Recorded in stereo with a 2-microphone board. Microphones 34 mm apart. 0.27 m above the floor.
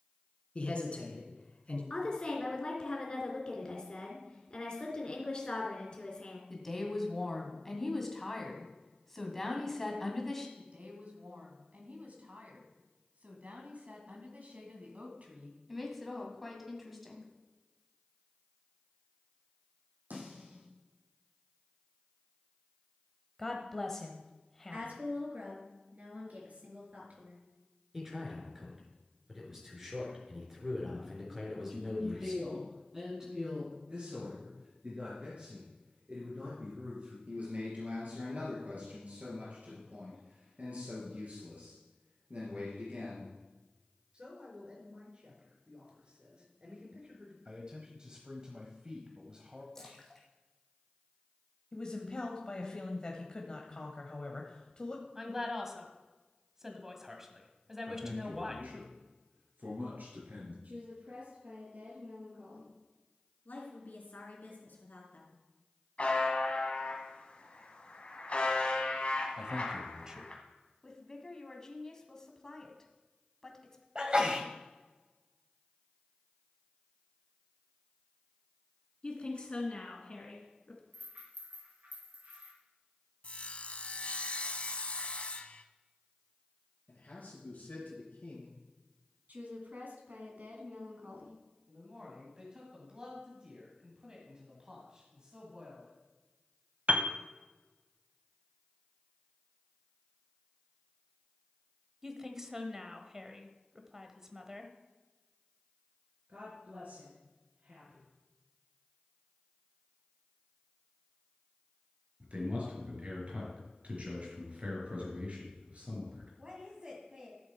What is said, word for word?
He hesitated, and All the same, I would like to have another look at it, I said, and I slipped an English sovereign into his hand. The day was warm, and he was tired. So down he sat under the sh- the day was warm, and he was tired. So down he sat under the shade of the oak tree. It makes it all quite interesting. God bless him, Hannah. As for the little grub, no one gave a single thought to her. He tried on the coat, but it was too short, and he threw it off and declared it was no use. Pale and ill. This, however, did not vex him. It would not be heard through. He was made to answer another question so much to the point and so useless, then waited again. So I will end my chapter, the author says, and we can picture her. I attempted to spring to my feet, but was hard. He was impelled by a feeling that he could not conquer, however, to look. I'm glad also, said the voice harshly, as I wish to know why. For much depends. She was oppressed by a dead melancholy. Life would be a sorry business without them. I thank you, Richard. With vigor, your genius will supply it. But it's... You think so now, Harry. And Hassebu said to the king, she was oppressed by a dead melancholy. In the morning, they took the blood of the deer and put it into the pot, and so boiled it. You think so now, Harry, replied his mother. God bless him, happy. They must have been airtight, to judge from the fair preservation of some of their. What is it, Fig?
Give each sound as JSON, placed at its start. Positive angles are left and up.
{"t": 0.6, "sound": "a man speaking", "side_deg": 40, "distance_m": 3.0}
{"t": 1.9, "sound": "a woman speaking", "side_deg": 25, "distance_m": 3.0}
{"t": 6.5, "sound": "a woman speaking", "side_deg": 10, "distance_m": 2.5}
{"t": 10.6, "sound": "a woman speaking", "side_deg": -50, "distance_m": 2.5}
{"t": 15.7, "sound": "a woman speaking", "side_deg": -5, "distance_m": 2.5}
{"t": 20.1, "sound": "a snare drum", "side_deg": -85, "distance_m": 6.0}
{"t": 23.4, "sound": "a woman speaking", "side_deg": 10, "distance_m": 1.0}
{"t": 24.7, "sound": "a woman speaking", "side_deg": -50, "distance_m": 4.5}
{"t": 27.9, "sound": "a man speaking", "side_deg": -10, "distance_m": 4.0}
{"t": 31.7, "sound": "a woman speaking", "side_deg": -15, "distance_m": 2.5}
{"t": 33.9, "sound": "a man speaking", "side_deg": -45, "distance_m": 3.5}
{"t": 37.3, "sound": "a man speaking", "side_deg": -50, "distance_m": 4.0}
{"t": 44.1, "sound": "a man speaking", "side_deg": -35, "distance_m": 4.5}
{"t": 47.5, "sound": "a man speaking", "side_deg": -25, "distance_m": 1.2}
{"t": 49.8, "sound": "a splash", "side_deg": 10, "distance_m": 2.5}
{"t": 51.7, "sound": "a woman speaking", "side_deg": 25, "distance_m": 1.4}
{"t": 55.1, "sound": "a woman speaking", "side_deg": -15, "distance_m": 1.7}
{"t": 57.9, "sound": "a man speaking", "side_deg": -70, "distance_m": 5.5}
{"t": 60.6, "sound": "a woman speaking", "side_deg": -55, "distance_m": 6.0}
{"t": 63.5, "sound": "a woman speaking", "side_deg": 65, "distance_m": 3.5}
{"t": 66.0, "sound": "a buzzer", "side_deg": 45, "distance_m": 2.5}
{"t": 69.4, "sound": "a man speaking", "side_deg": -25, "distance_m": 1.1}
{"t": 70.8, "sound": "a woman speaking", "side_deg": 20, "distance_m": 1.8}
{"t": 74.0, "sound": "a sneeze", "side_deg": -30, "distance_m": 1.8}
{"t": 79.0, "sound": "a woman speaking", "side_deg": 30, "distance_m": 2.5}
{"t": 80.9, "sound": "a rattle", "side_deg": -75, "distance_m": 6.0}
{"t": 83.2, "sound": "sawing", "side_deg": 45, "distance_m": 0.7}
{"t": 86.9, "sound": "a man speaking", "side_deg": 55, "distance_m": 3.0}
{"t": 89.3, "sound": "a woman speaking", "side_deg": -60, "distance_m": 2.5}
{"t": 91.7, "sound": "a man speaking", "side_deg": -25, "distance_m": 2.0}
{"t": 96.9, "sound": "a piano", "side_deg": -50, "distance_m": 0.8}
{"t": 102.0, "sound": "a woman speaking", "side_deg": -15, "distance_m": 1.1}
{"t": 106.3, "sound": "a woman speaking", "side_deg": -55, "distance_m": 5.0}
{"t": 112.2, "sound": "a man speaking", "side_deg": -45, "distance_m": 5.0}
{"t": 116.4, "sound": "a woman speaking", "side_deg": -30, "distance_m": 2.0}